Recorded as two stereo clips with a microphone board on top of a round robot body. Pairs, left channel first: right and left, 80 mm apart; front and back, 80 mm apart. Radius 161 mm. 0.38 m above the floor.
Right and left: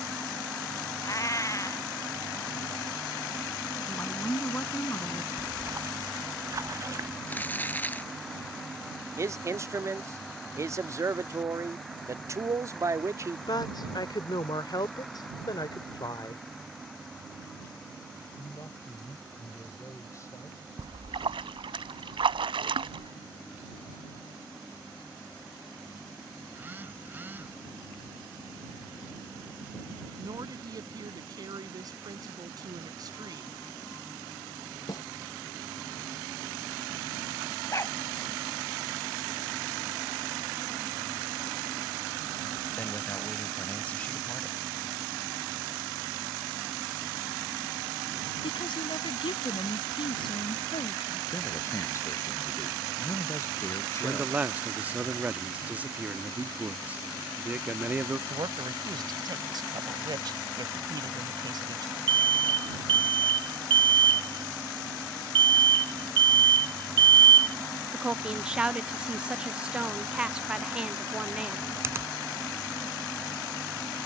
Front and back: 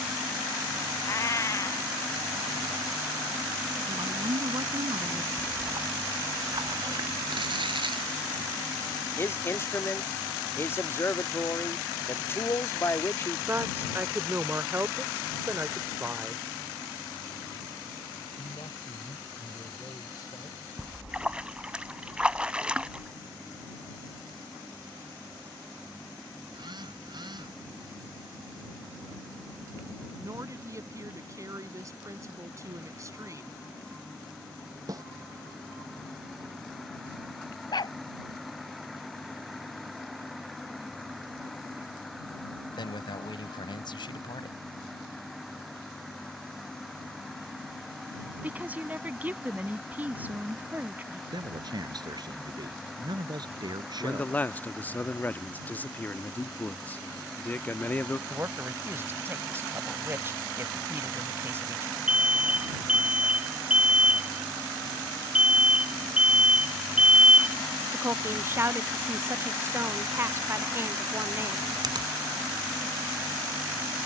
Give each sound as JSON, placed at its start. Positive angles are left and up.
{"t": 1.0, "sound": "a cat meowing", "azimuth_deg": -45}
{"t": 3.9, "sound": "a woman speaking", "azimuth_deg": -160}
{"t": 5.4, "sound": "a splash", "azimuth_deg": 140}
{"t": 7.3, "sound": "crumpling", "azimuth_deg": -160}
{"t": 9.2, "sound": "a man speaking", "azimuth_deg": 50}
{"t": 13.5, "sound": "a woman speaking", "azimuth_deg": -120}
{"t": 18.4, "sound": "a man speaking", "azimuth_deg": -40}
{"t": 20.8, "sound": "a splash", "azimuth_deg": 100}
{"t": 26.4, "sound": "a phone buzzing", "azimuth_deg": 155}
{"t": 30.2, "sound": "a woman speaking", "azimuth_deg": 130}
{"t": 34.9, "sound": "a snare drum", "azimuth_deg": -135}
{"t": 37.7, "sound": "a dog barking", "azimuth_deg": -35}
{"t": 42.8, "sound": "a man speaking", "azimuth_deg": -20}
{"t": 48.4, "sound": "a woman speaking", "azimuth_deg": -110}
{"t": 51.3, "sound": "a man speaking", "azimuth_deg": -150}
{"t": 54.0, "sound": "a man speaking", "azimuth_deg": 40}
{"t": 58.3, "sound": "a man speaking", "azimuth_deg": 120}
{"t": 62.1, "sound": "an alarm", "azimuth_deg": 105}
{"t": 67.9, "sound": "a woman speaking", "azimuth_deg": 155}
{"t": 71.8, "sound": "a finger snap", "azimuth_deg": 145}